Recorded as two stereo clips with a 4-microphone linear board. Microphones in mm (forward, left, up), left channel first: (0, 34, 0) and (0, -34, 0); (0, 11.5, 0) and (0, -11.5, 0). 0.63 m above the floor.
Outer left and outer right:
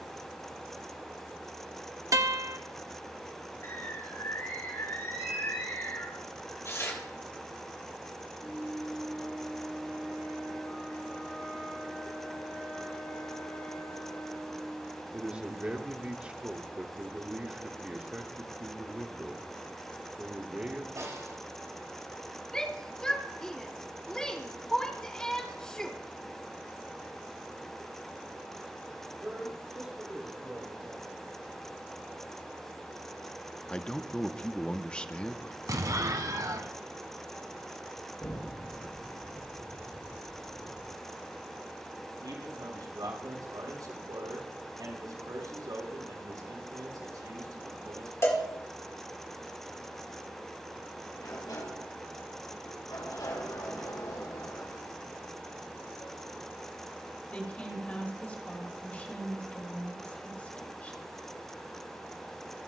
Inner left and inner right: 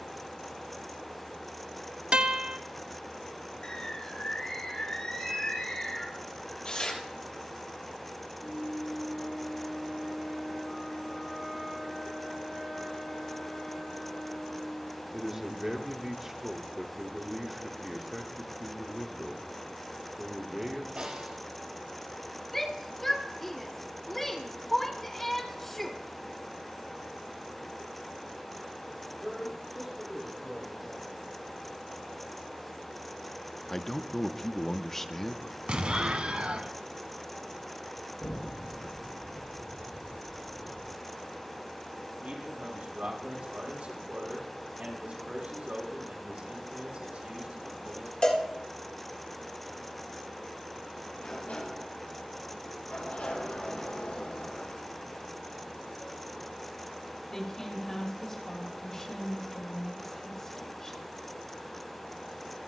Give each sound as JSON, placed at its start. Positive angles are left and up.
{"t": 2.1, "sound": "a guitar", "side_deg": -55, "distance_m": 0.8}
{"t": 3.6, "sound": "a bird", "side_deg": 50, "distance_m": 5.0}
{"t": 6.7, "sound": "tearing paper", "side_deg": 45, "distance_m": 3.0}
{"t": 8.4, "sound": "a flute", "side_deg": 15, "distance_m": 3.5}
{"t": 15.1, "sound": "a man speaking", "side_deg": -20, "distance_m": 1.3}
{"t": 21.0, "sound": "a snare drum", "side_deg": -50, "distance_m": 5.0}
{"t": 22.5, "sound": "a shout", "side_deg": 10, "distance_m": 2.0}
{"t": 29.2, "sound": "a man speaking", "side_deg": -20, "distance_m": 3.5}
{"t": 33.7, "sound": "a man speaking", "side_deg": 15, "distance_m": 0.6}
{"t": 35.7, "sound": "an explosion", "side_deg": -55, "distance_m": 1.0}
{"t": 38.2, "sound": "an explosion", "side_deg": 60, "distance_m": 5.5}
{"t": 42.2, "sound": "a man speaking", "side_deg": -70, "distance_m": 6.5}
{"t": 48.2, "sound": "a cowbell", "side_deg": 45, "distance_m": 1.9}
{"t": 51.1, "sound": "a sliding door", "side_deg": 80, "distance_m": 7.0}
{"t": 57.3, "sound": "a woman speaking", "side_deg": 20, "distance_m": 3.5}